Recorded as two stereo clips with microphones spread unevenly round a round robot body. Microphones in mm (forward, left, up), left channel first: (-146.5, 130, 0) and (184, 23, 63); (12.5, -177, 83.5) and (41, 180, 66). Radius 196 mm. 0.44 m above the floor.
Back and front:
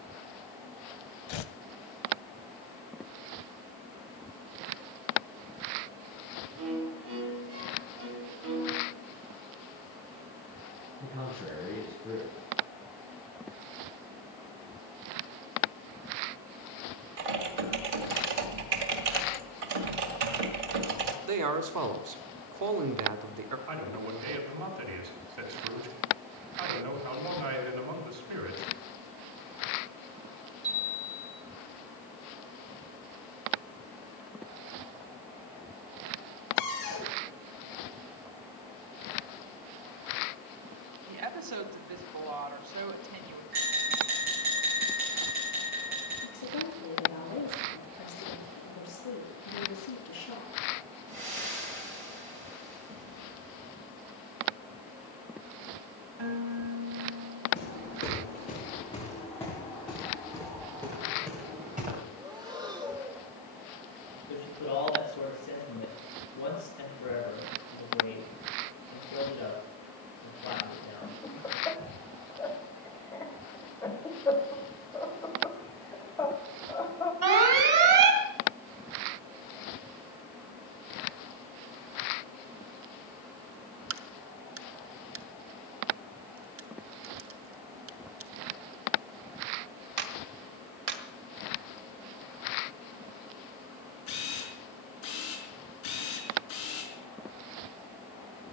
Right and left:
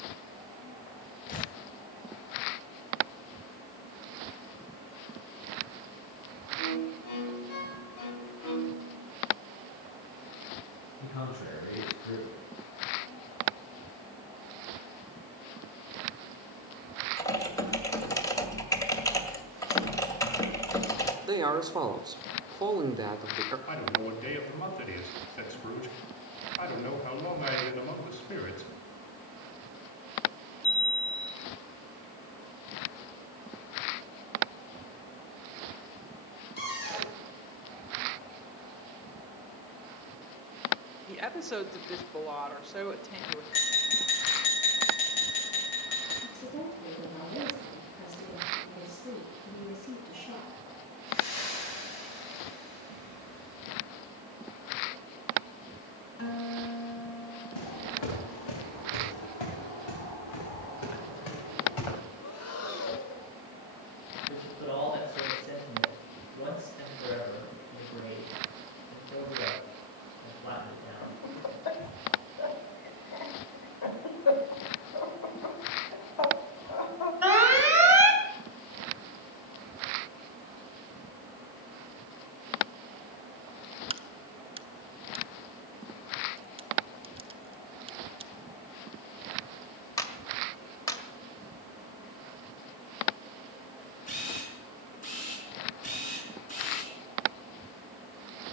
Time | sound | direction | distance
1.3 | tearing paper | 165° right | 0.5 m
6.6 | a violin | 60° right | 2.5 m
11.0 | a man speaking | 95° right | 4.5 m
17.2 | typing on a keyboard | 15° right | 2 m
21.2 | a man speaking | 10° left | 1.5 m
23.7 | a man speaking | 25° right | 4.5 m
30.6 | a chime | 50° right | 6.5 m
36.6 | a cupboard door | 160° right | 8 m
41.1 | a woman speaking | straight ahead | 1.4 m
43.5 | tapping | 85° right | 6.5 m
46.2 | a woman speaking | 160° right | 10 m
51.1 | breathing | 65° right | 9 m
56.2 | a guitar | 40° right | 5.5 m
57.5 | footsteps | 130° right | 8.5 m
62.2 | breathing | 105° right | 1.4 m
64.3 | a man speaking | 155° right | 8 m
71.0 | laughter | 120° right | 2.5 m
77.2 | an alarm | straight ahead | 3.5 m
83.9 | a crack | 25° left | 0.8 m
90.0 | a clap | 15° right | 1.9 m
94.1 | a camera shutter | 165° right | 5 m